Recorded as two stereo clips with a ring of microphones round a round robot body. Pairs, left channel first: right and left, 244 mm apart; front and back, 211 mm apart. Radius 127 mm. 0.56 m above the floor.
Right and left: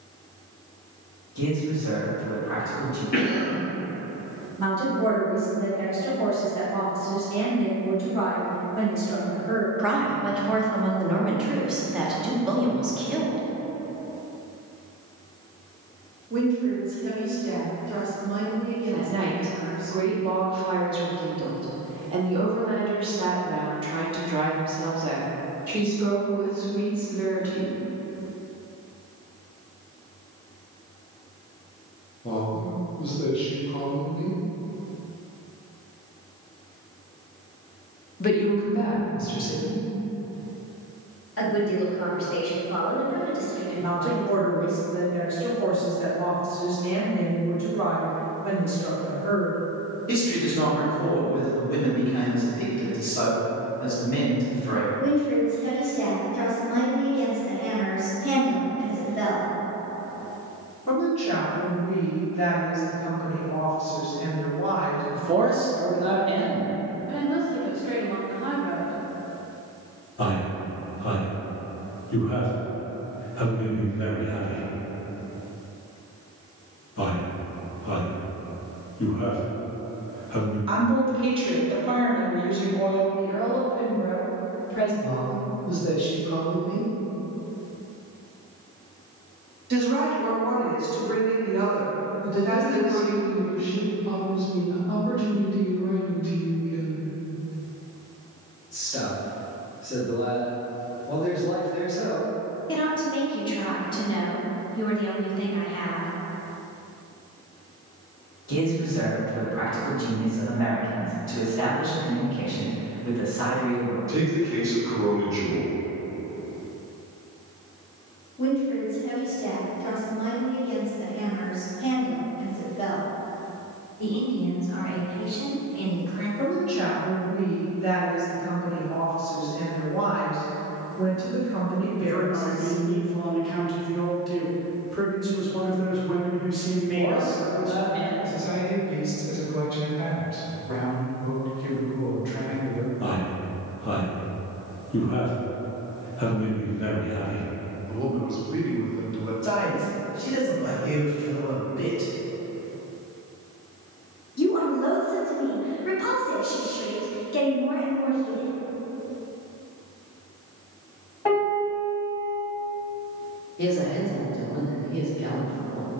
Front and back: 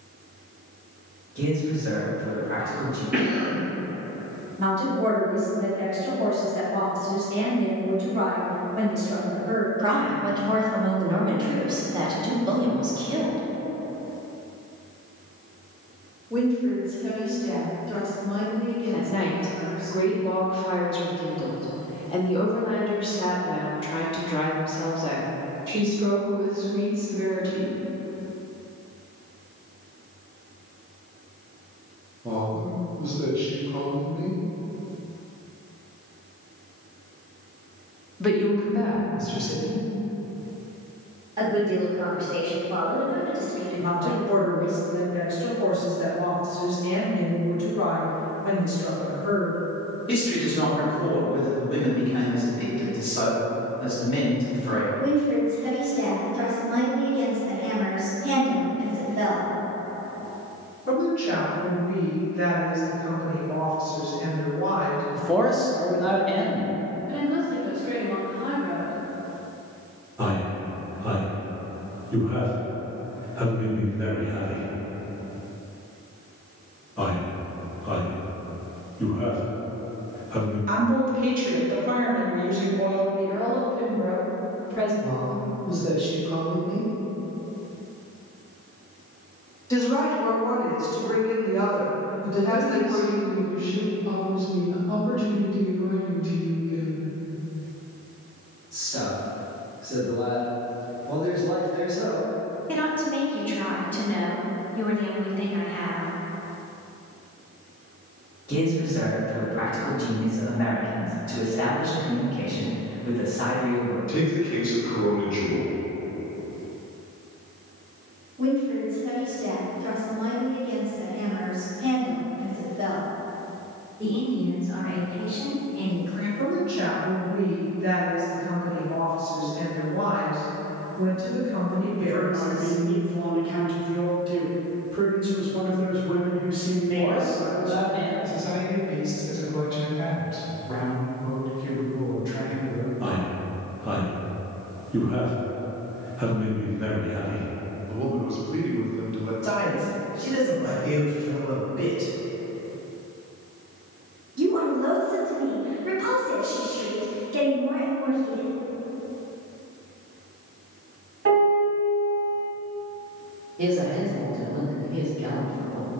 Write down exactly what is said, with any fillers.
Kids preserve for practical teaching. Mounted porters lift extra horses that officers and men would to ride when they struck the herd. Crime went north among the Norman troops that Duke William was killed. Wynford's heavy staff thrust mightily against At night, the embers. Great log fires were kindled, and the overlanders sat round trying to dry themselves out. She spoke with sweet severity. "Father," said she calmly. "But you will be back, Mister Sidney?" A good deal of conversation followed about a decision Mounted by... orderlies lift extra horses that officers and men were to ride when they struck the herd. History does not record whether the women became as depicted as so as the men to the fray. Wynford's heavy staff thrust mightily against the hammer's handle as it fell. From the chapel, we, that is, the company of officers and their wives, The forests are without end. And unless they go straight along the high road. Aye, aye. You have. Have made me very happy. Aye, aye. You have. Have made... On board the Patriot, the firemen were using oil. The Earl of Pembroke, present. "Ah," said she calmly. "'Tis right where one is to bring in the other, Today, as they were your leadership offers me an opportunity of writing to you again." "Stop," said the lad. "While there's life, there's hope." It ought to make you try to know you're the only thing I have. Kids preserve for the practical genius of Americans to establish communication with the sidereal world. Take the case of Corona Jewel. Wynford's heavy staff thrust mightily against the hammer's handle as it fell. The Indians are a patient and a clever... From the chapel, we, that is, the company of officers and their wives, went to the company barracks. "I feel needful on account of the old Duke. Prudence was one of those women who seemed made Forests are without end. Society of beasts is going to end. Round, boat, cubicle, or triangular. Aye, aye. You have. Have made me very happy." The woman was pleading with them to let... Besides, she doesn't like the old fellow a bit. "You are loathsome to me, repulsive," she shrieked, getting more and more heated. "He is a handsome gentleman. He is gallant for all."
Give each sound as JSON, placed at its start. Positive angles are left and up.
{"t": 1.4, "sound": "a man speaking", "azimuth_deg": -75, "distance_m": 1.8}
{"t": 3.1, "sound": "a cough", "azimuth_deg": -95, "distance_m": 0.7}
{"t": 4.6, "sound": "a woman speaking", "azimuth_deg": -160, "distance_m": 1.2}
{"t": 9.8, "sound": "a woman speaking", "azimuth_deg": 170, "distance_m": 0.6}
{"t": 16.3, "sound": "a woman speaking", "azimuth_deg": 90, "distance_m": 1.1}
{"t": 18.9, "sound": "a woman speaking", "azimuth_deg": 40, "distance_m": 0.7}
{"t": 25.7, "sound": "a woman speaking", "azimuth_deg": -170, "distance_m": 1.6}
{"t": 32.2, "sound": "a man speaking", "azimuth_deg": -115, "distance_m": 0.7}
{"t": 38.2, "sound": "a woman speaking", "azimuth_deg": -85, "distance_m": 0.7}
{"t": 41.4, "sound": "a woman speaking", "azimuth_deg": -110, "distance_m": 1.1}
{"t": 43.8, "sound": "a woman speaking", "azimuth_deg": -30, "distance_m": 1.5}
{"t": 50.1, "sound": "a man speaking", "azimuth_deg": -55, "distance_m": 1.1}
{"t": 55.0, "sound": "a woman speaking", "azimuth_deg": -135, "distance_m": 1.0}
{"t": 60.9, "sound": "a woman speaking", "azimuth_deg": -35, "distance_m": 1.6}
{"t": 65.1, "sound": "a man speaking", "azimuth_deg": 90, "distance_m": 0.6}
{"t": 67.1, "sound": "a woman speaking", "azimuth_deg": -130, "distance_m": 1.1}
{"t": 70.2, "sound": "a man speaking", "azimuth_deg": -105, "distance_m": 1.6}
{"t": 77.0, "sound": "a man speaking", "azimuth_deg": -85, "distance_m": 1.9}
{"t": 80.7, "sound": "a woman speaking", "azimuth_deg": 150, "distance_m": 0.8}
{"t": 83.1, "sound": "a woman speaking", "azimuth_deg": -60, "distance_m": 1.6}
{"t": 85.0, "sound": "a man speaking", "azimuth_deg": -90, "distance_m": 0.8}
{"t": 89.7, "sound": "a woman speaking", "azimuth_deg": 70, "distance_m": 1.1}
{"t": 92.2, "sound": "a woman speaking", "azimuth_deg": -120, "distance_m": 1.8}
{"t": 98.7, "sound": "a man speaking", "azimuth_deg": -120, "distance_m": 1.4}
{"t": 102.7, "sound": "a woman speaking", "azimuth_deg": -65, "distance_m": 0.6}
{"t": 108.5, "sound": "a man speaking", "azimuth_deg": -65, "distance_m": 1.9}
{"t": 114.1, "sound": "a man speaking", "azimuth_deg": 20, "distance_m": 1.0}
{"t": 118.4, "sound": "a woman speaking", "azimuth_deg": -140, "distance_m": 1.2}
{"t": 124.0, "sound": "a woman speaking", "azimuth_deg": -100, "distance_m": 1.5}
{"t": 126.4, "sound": "a woman speaking", "azimuth_deg": 180, "distance_m": 1.4}
{"t": 132.0, "sound": "a man speaking", "azimuth_deg": 180, "distance_m": 1.1}
{"t": 136.8, "sound": "a man speaking", "azimuth_deg": -50, "distance_m": 1.4}
{"t": 138.2, "sound": "a man speaking", "azimuth_deg": -65, "distance_m": 1.3}
{"t": 143.0, "sound": "a man speaking", "azimuth_deg": -100, "distance_m": 0.6}
{"t": 147.9, "sound": "a man speaking", "azimuth_deg": 150, "distance_m": 0.7}
{"t": 149.4, "sound": "a man speaking", "azimuth_deg": -75, "distance_m": 1.2}
{"t": 154.4, "sound": "a woman speaking", "azimuth_deg": -135, "distance_m": 1.0}
{"t": 161.2, "sound": "a piano", "azimuth_deg": -155, "distance_m": 1.6}
{"t": 163.6, "sound": "a man speaking", "azimuth_deg": -130, "distance_m": 1.3}